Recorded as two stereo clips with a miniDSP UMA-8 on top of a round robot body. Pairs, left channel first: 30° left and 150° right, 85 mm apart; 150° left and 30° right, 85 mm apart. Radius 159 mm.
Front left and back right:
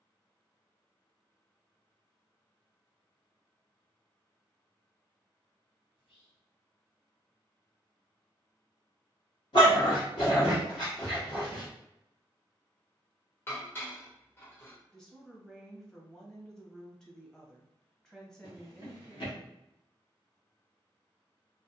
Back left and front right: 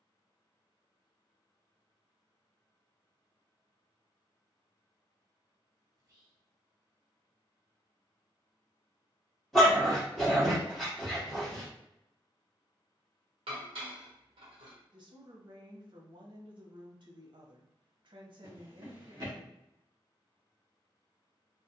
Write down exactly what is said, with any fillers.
Disorder reigned from one end of the room to the other, transcending any containment.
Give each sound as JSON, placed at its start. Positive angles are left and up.
{"t": 6.0, "sound": "whispering", "azimuth_deg": 15, "distance_m": 1.1}
{"t": 9.5, "sound": "a dog barking", "azimuth_deg": 65, "distance_m": 1.1}
{"t": 13.5, "sound": "dishes clattering", "azimuth_deg": -35, "distance_m": 0.8}
{"t": 14.9, "sound": "a woman speaking", "azimuth_deg": -55, "distance_m": 0.9}
{"t": 18.4, "sound": "a drawer", "azimuth_deg": 15, "distance_m": 1.0}